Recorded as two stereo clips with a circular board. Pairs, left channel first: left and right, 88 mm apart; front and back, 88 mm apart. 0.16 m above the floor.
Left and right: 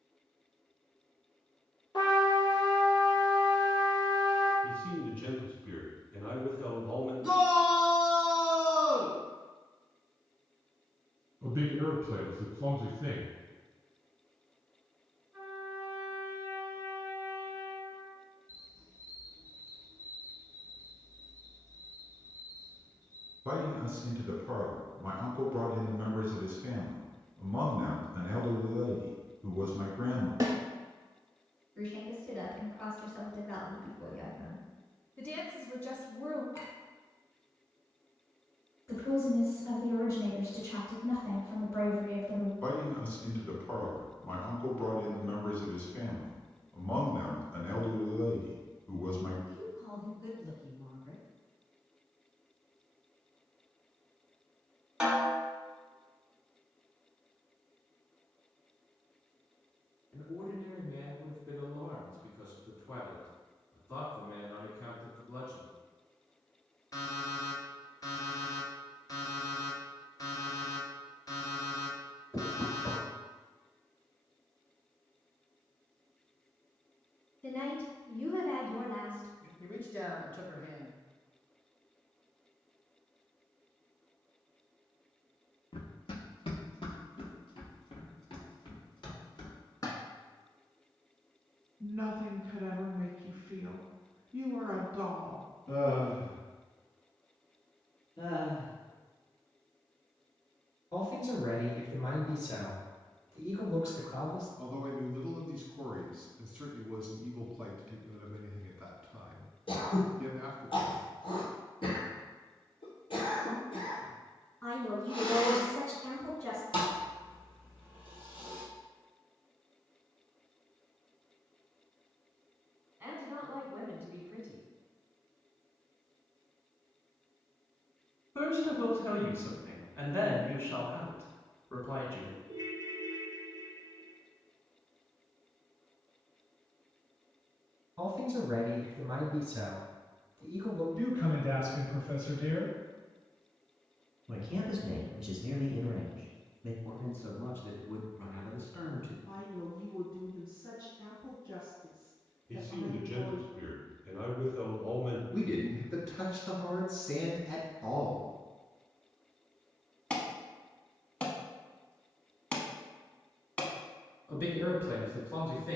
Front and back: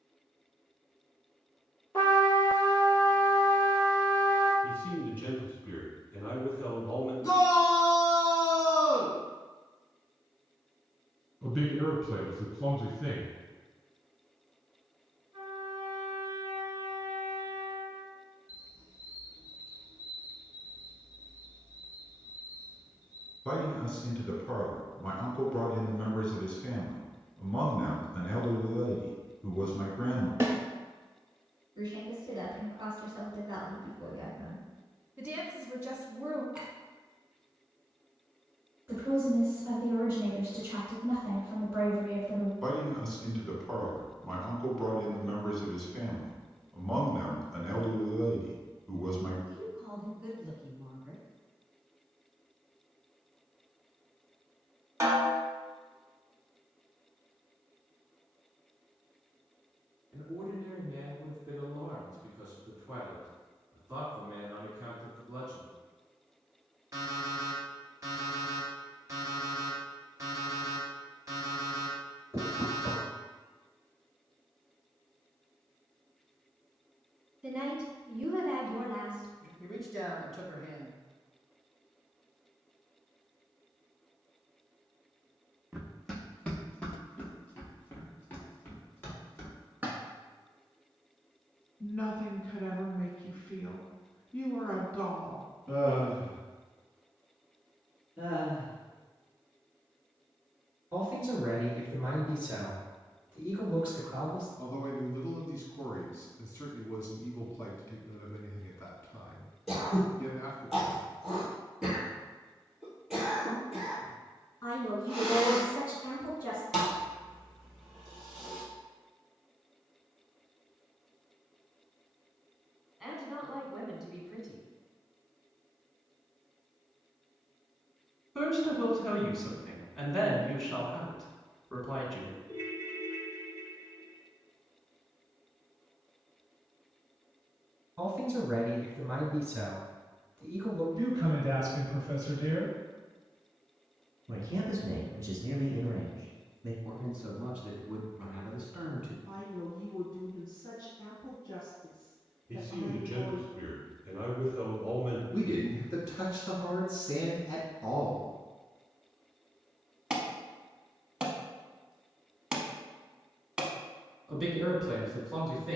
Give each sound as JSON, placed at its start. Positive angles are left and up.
{"t": 1.9, "sound": "a trumpet", "azimuth_deg": 65, "distance_m": 1.4}
{"t": 4.6, "sound": "a man speaking", "azimuth_deg": 35, "distance_m": 1.1}
{"t": 7.2, "sound": "a shout", "azimuth_deg": 10, "distance_m": 1.2}
{"t": 11.4, "sound": "a man speaking", "azimuth_deg": -100, "distance_m": 1.8}
{"t": 15.3, "sound": "a trumpet", "azimuth_deg": -165, "distance_m": 1.0}
{"t": 18.5, "sound": "a squeak", "azimuth_deg": 125, "distance_m": 1.0}
{"t": 23.4, "sound": "a man speaking", "azimuth_deg": -65, "distance_m": 1.4}
{"t": 30.4, "sound": "a snare drum", "azimuth_deg": -125, "distance_m": 0.7}
{"t": 31.8, "sound": "a woman speaking", "azimuth_deg": 165, "distance_m": 1.7}
{"t": 35.2, "sound": "a woman speaking", "azimuth_deg": 135, "distance_m": 1.1}
{"t": 36.5, "sound": "a clink", "azimuth_deg": 110, "distance_m": 0.9}
{"t": 38.9, "sound": "a woman speaking", "azimuth_deg": 125, "distance_m": 1.8}
{"t": 42.6, "sound": "a man speaking", "azimuth_deg": 75, "distance_m": 1.1}
{"t": 49.5, "sound": "a woman speaking", "azimuth_deg": 115, "distance_m": 1.8}
{"t": 55.0, "sound": "a snare drum", "azimuth_deg": -160, "distance_m": 0.9}
{"t": 60.1, "sound": "a man speaking", "azimuth_deg": 120, "distance_m": 1.5}
{"t": 66.9, "sound": "an alarm clock", "azimuth_deg": 130, "distance_m": 1.4}
{"t": 72.3, "sound": "knocking", "azimuth_deg": 135, "distance_m": 1.7}
{"t": 77.4, "sound": "a woman speaking", "azimuth_deg": 125, "distance_m": 1.2}
{"t": 79.6, "sound": "a man speaking", "azimuth_deg": 85, "distance_m": 1.1}
{"t": 85.7, "sound": "running footsteps", "azimuth_deg": 95, "distance_m": 0.6}
{"t": 89.8, "sound": "a splash", "azimuth_deg": 115, "distance_m": 0.9}
{"t": 91.8, "sound": "a woman speaking", "azimuth_deg": -55, "distance_m": 1.2}
{"t": 95.7, "sound": "laughter", "azimuth_deg": 90, "distance_m": 1.3}
{"t": 98.2, "sound": "laughter", "azimuth_deg": 95, "distance_m": 1.7}
{"t": 100.9, "sound": "a man speaking", "azimuth_deg": 105, "distance_m": 1.7}
{"t": 104.6, "sound": "a man speaking", "azimuth_deg": -10, "distance_m": 1.1}
{"t": 109.7, "sound": "throat clearing", "azimuth_deg": 95, "distance_m": 1.5}
{"t": 114.6, "sound": "a woman speaking", "azimuth_deg": 35, "distance_m": 2.0}
{"t": 116.7, "sound": "a thud", "azimuth_deg": 90, "distance_m": 1.7}
{"t": 123.0, "sound": "a woman speaking", "azimuth_deg": -100, "distance_m": 1.0}
{"t": 128.3, "sound": "a woman speaking", "azimuth_deg": 85, "distance_m": 1.2}
{"t": 132.5, "sound": "a ringtone", "azimuth_deg": -125, "distance_m": 0.8}
{"t": 138.0, "sound": "a man speaking", "azimuth_deg": -135, "distance_m": 1.2}
{"t": 141.0, "sound": "a man speaking", "azimuth_deg": 145, "distance_m": 1.6}
{"t": 144.3, "sound": "a man speaking", "azimuth_deg": -170, "distance_m": 1.3}
{"t": 146.8, "sound": "a man speaking", "azimuth_deg": 120, "distance_m": 1.1}
{"t": 149.2, "sound": "a woman speaking", "azimuth_deg": 40, "distance_m": 1.9}
{"t": 152.5, "sound": "a man speaking", "azimuth_deg": 160, "distance_m": 1.2}
{"t": 155.3, "sound": "a man speaking", "azimuth_deg": 40, "distance_m": 1.5}
{"t": 160.1, "sound": "an alarm", "azimuth_deg": 125, "distance_m": 0.7}
{"t": 164.3, "sound": "a man speaking", "azimuth_deg": 90, "distance_m": 1.7}